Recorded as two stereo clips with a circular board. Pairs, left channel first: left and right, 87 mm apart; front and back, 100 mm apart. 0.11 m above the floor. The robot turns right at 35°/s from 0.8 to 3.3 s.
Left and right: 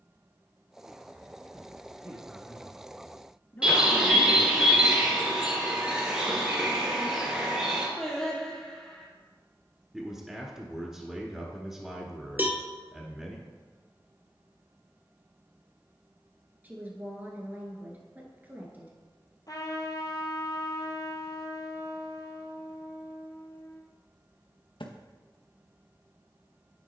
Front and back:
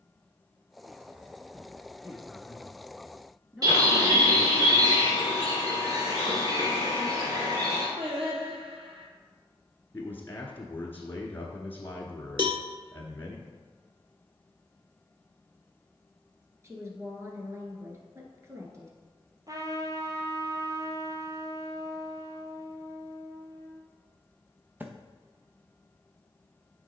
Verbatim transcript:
Wait, what? It was afterwards laid up in his library, and many... She was worn and languid, but collected.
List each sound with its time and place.
2.0 s a man speaking: 55° left, 1.8 m; by 4.4 s 100° left, 1.8 m
3.6 s a bird: 160° right, 2.5 m
8.0 s singing: 175° left, 1.7 m
9.9 s a man speaking: 15° right, 1.1 m
12.4 s a cowbell: 155° right, 0.5 m
16.6 s a woman speaking: 140° right, 1.7 m
19.5 s a trumpet: 130° left, 1.2 m
24.8 s footsteps: 110° left, 1.1 m